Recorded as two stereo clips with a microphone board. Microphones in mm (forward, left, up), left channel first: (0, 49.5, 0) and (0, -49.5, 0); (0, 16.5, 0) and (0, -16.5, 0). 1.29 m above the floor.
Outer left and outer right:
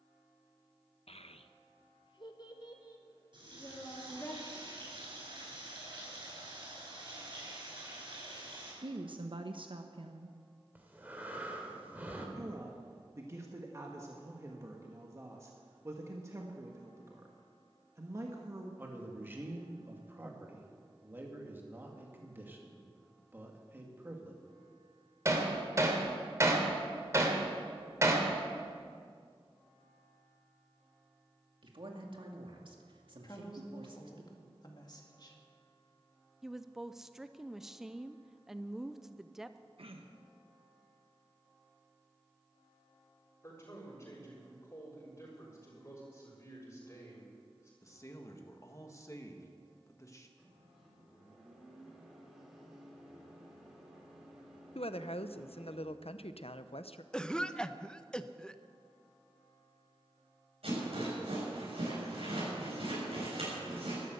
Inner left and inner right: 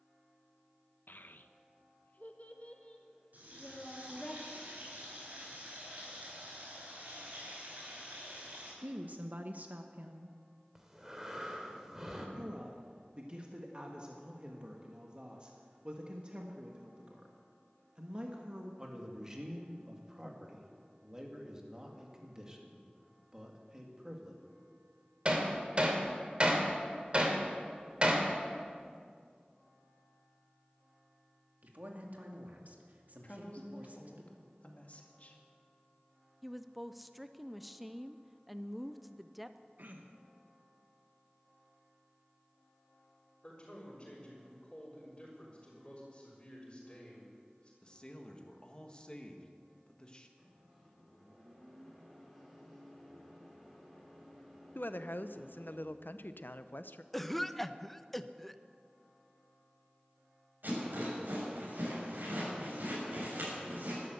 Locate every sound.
1.1 s a child speaking: 80° left, 0.8 m; by 4.3 s 25° left (ahead or behind), 2.5 m
3.3 s a running tap: 55° right (ahead or behind), 5.5 m
8.8 s a woman speaking: 60° right (ahead or behind), 0.9 m
10.8 s breathing: 20° right (ahead or behind), 2.5 m
12.4 s a woman speaking: 30° right (ahead or behind), 1.5 m
18.8 s a man speaking: 20° right (ahead or behind), 2.5 m
25.2 s hammering: 30° right (ahead or behind), 2.5 m
31.6 s a man speaking: 60° right (ahead or behind), 2 m
33.2 s a woman speaking: 45° left (ahead or behind), 2.5 m
36.4 s a woman speaking: 5° right (ahead or behind), 0.5 m
39.8 s throat clearing: 65° right (ahead or behind), 1.4 m
43.4 s a man speaking: 30° left (ahead or behind), 5.5 m
47.8 s a man speaking: 30° left (ahead or behind), 1.7 m
50.4 s a microwave: 5° right (ahead or behind), 4 m
54.8 s a woman speaking: 80° left, 0.7 m
57.1 s a cough: 10° left (ahead or behind), 0.7 m
60.6 s a rattle: 70° right (ahead or behind), 7 m